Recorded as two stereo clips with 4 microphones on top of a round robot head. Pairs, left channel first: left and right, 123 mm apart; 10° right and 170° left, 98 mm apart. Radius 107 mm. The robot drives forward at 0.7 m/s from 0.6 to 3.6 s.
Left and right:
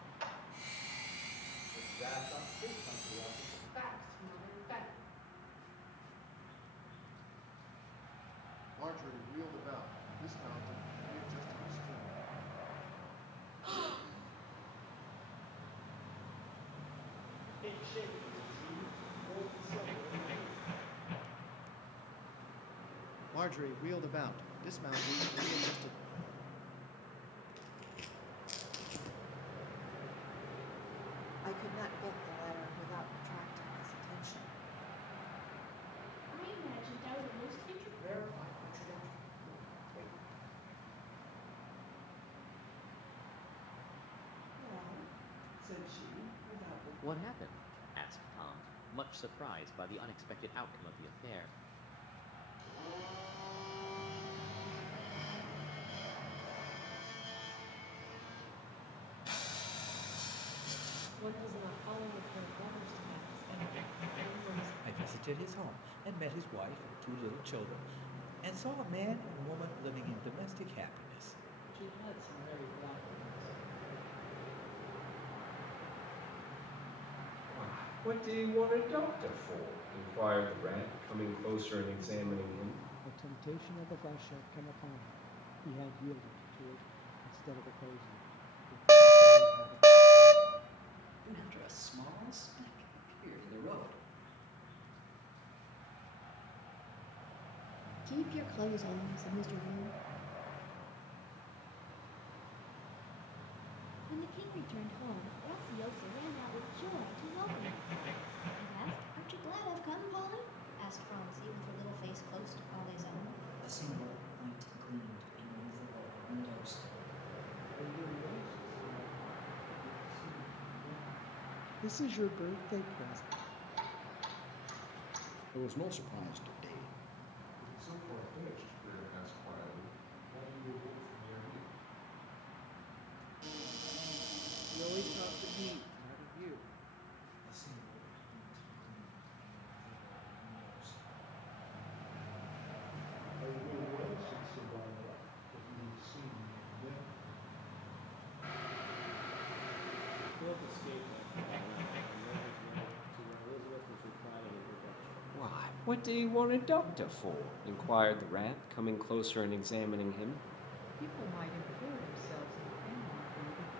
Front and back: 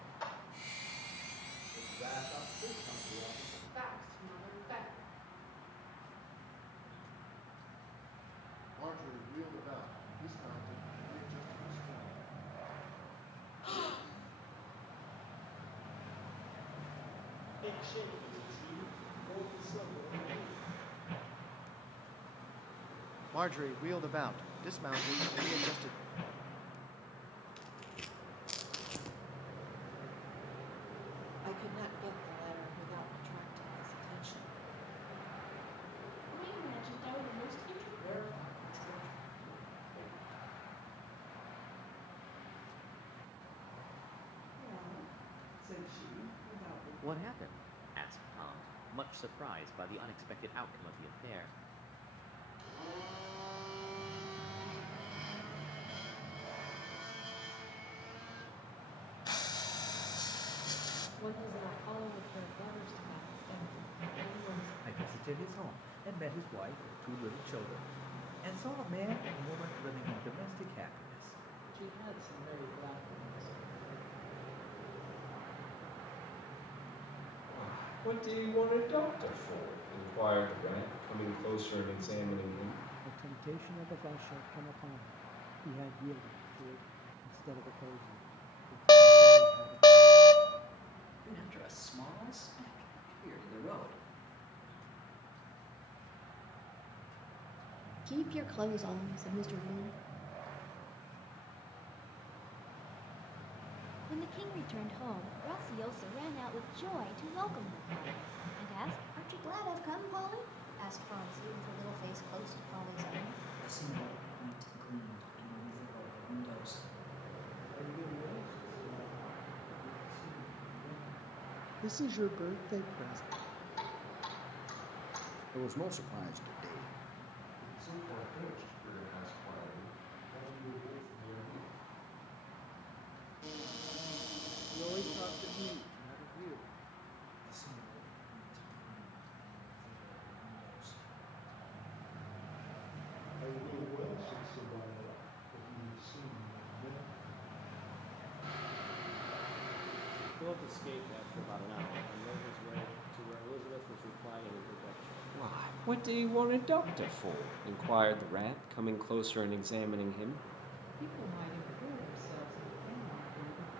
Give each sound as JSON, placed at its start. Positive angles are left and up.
{"t": 0.2, "sound": "a clap", "azimuth_deg": -75, "distance_m": 3.5}
{"t": 1.7, "sound": "a man speaking", "azimuth_deg": 140, "distance_m": 8.0}
{"t": 3.5, "sound": "a woman speaking", "azimuth_deg": 135, "distance_m": 10.0}
{"t": 8.8, "sound": "a man speaking", "azimuth_deg": -145, "distance_m": 3.0}
{"t": 13.6, "sound": "a gasp", "azimuth_deg": -40, "distance_m": 0.7}
{"t": 17.6, "sound": "a man speaking", "azimuth_deg": 15, "distance_m": 6.0}
{"t": 23.3, "sound": "a man speaking", "azimuth_deg": 90, "distance_m": 0.7}
{"t": 24.9, "sound": "a drill", "azimuth_deg": 120, "distance_m": 1.2}
{"t": 27.6, "sound": "tearing paper", "azimuth_deg": 65, "distance_m": 0.8}
{"t": 31.4, "sound": "a woman speaking", "azimuth_deg": 155, "distance_m": 2.0}
{"t": 36.3, "sound": "a woman speaking", "azimuth_deg": -10, "distance_m": 5.5}
{"t": 38.0, "sound": "a man speaking", "azimuth_deg": -20, "distance_m": 8.0}
{"t": 44.6, "sound": "a woman speaking", "azimuth_deg": -125, "distance_m": 2.5}
{"t": 47.0, "sound": "a man speaking", "azimuth_deg": 130, "distance_m": 0.5}
{"t": 52.6, "sound": "a blender", "azimuth_deg": 90, "distance_m": 9.5}
{"t": 59.2, "sound": "breathing", "azimuth_deg": 35, "distance_m": 0.9}
{"t": 61.2, "sound": "a woman speaking", "azimuth_deg": -60, "distance_m": 1.9}
{"t": 64.8, "sound": "a man speaking", "azimuth_deg": -120, "distance_m": 1.0}
{"t": 71.7, "sound": "a woman speaking", "azimuth_deg": 125, "distance_m": 1.8}
{"t": 77.5, "sound": "a man speaking", "azimuth_deg": -15, "distance_m": 8.5}
{"t": 83.0, "sound": "a man speaking", "azimuth_deg": 120, "distance_m": 0.5}
{"t": 88.9, "sound": "an alarm", "azimuth_deg": -35, "distance_m": 0.6}
{"t": 91.2, "sound": "a man speaking", "azimuth_deg": -100, "distance_m": 3.0}
{"t": 98.1, "sound": "a woman speaking", "azimuth_deg": 90, "distance_m": 1.2}
{"t": 104.1, "sound": "a woman speaking", "azimuth_deg": 75, "distance_m": 1.2}
{"t": 109.2, "sound": "a woman speaking", "azimuth_deg": 110, "distance_m": 2.0}
{"t": 113.6, "sound": "a man speaking", "azimuth_deg": -55, "distance_m": 3.5}
{"t": 117.7, "sound": "a man speaking", "azimuth_deg": 55, "distance_m": 3.5}
{"t": 121.8, "sound": "a woman speaking", "azimuth_deg": 120, "distance_m": 0.9}
{"t": 123.3, "sound": "dripping", "azimuth_deg": -75, "distance_m": 8.0}
{"t": 125.5, "sound": "a man speaking", "azimuth_deg": 110, "distance_m": 1.2}
{"t": 127.6, "sound": "a man speaking", "azimuth_deg": -50, "distance_m": 7.0}
{"t": 133.4, "sound": "a cupboard door", "azimuth_deg": -85, "distance_m": 2.5}
{"t": 134.7, "sound": "a woman speaking", "azimuth_deg": -85, "distance_m": 0.8}
{"t": 137.4, "sound": "a man speaking", "azimuth_deg": 110, "distance_m": 9.5}
{"t": 143.4, "sound": "a man speaking", "azimuth_deg": -40, "distance_m": 5.0}
{"t": 148.4, "sound": "boiling", "azimuth_deg": 160, "distance_m": 7.5}
{"t": 150.4, "sound": "a man speaking", "azimuth_deg": 85, "distance_m": 1.1}
{"t": 155.3, "sound": "a man speaking", "azimuth_deg": 135, "distance_m": 0.9}
{"t": 161.0, "sound": "a woman speaking", "azimuth_deg": 165, "distance_m": 1.5}